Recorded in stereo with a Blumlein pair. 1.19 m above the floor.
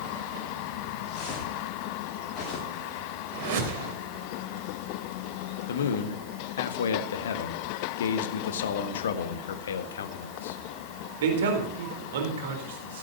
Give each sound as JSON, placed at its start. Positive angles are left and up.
{"t": 1.1, "sound": "footsteps", "azimuth_deg": 30, "distance_m": 7.5}
{"t": 3.3, "sound": "a whoosh", "azimuth_deg": -55, "distance_m": 3.5}
{"t": 5.7, "sound": "a man speaking", "azimuth_deg": 60, "distance_m": 1.6}
{"t": 11.2, "sound": "a man speaking", "azimuth_deg": -60, "distance_m": 3.5}